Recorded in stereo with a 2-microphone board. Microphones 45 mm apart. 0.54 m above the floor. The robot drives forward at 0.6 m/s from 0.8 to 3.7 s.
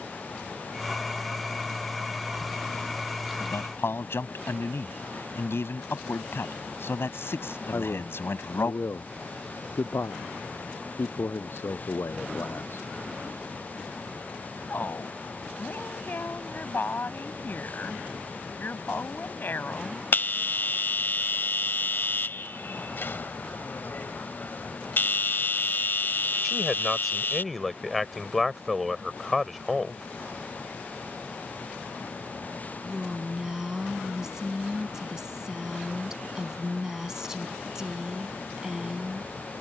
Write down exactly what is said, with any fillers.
But Paul jumped underneath and gave an upward cut so that six of I the will. heads went rolling. I will. Goodbye. He tore himself away at last. Oh, lean down your body here. Your bow and arrow. She had not seen any like the acting blackfellow at her cottage home. You are now listening to the sound of Master D. N.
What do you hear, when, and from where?
3.4 s a man speaking: 70° left (ahead or behind)
7.7 s a man speaking: 65° left (ahead or behind)
14.7 s a woman speaking: 50° left (ahead or behind)
20.1 s a bell: 55° left (ahead or behind)
26.4 s a man speaking: centre (ahead or behind)
32.9 s a woman speaking: 15° right (ahead or behind)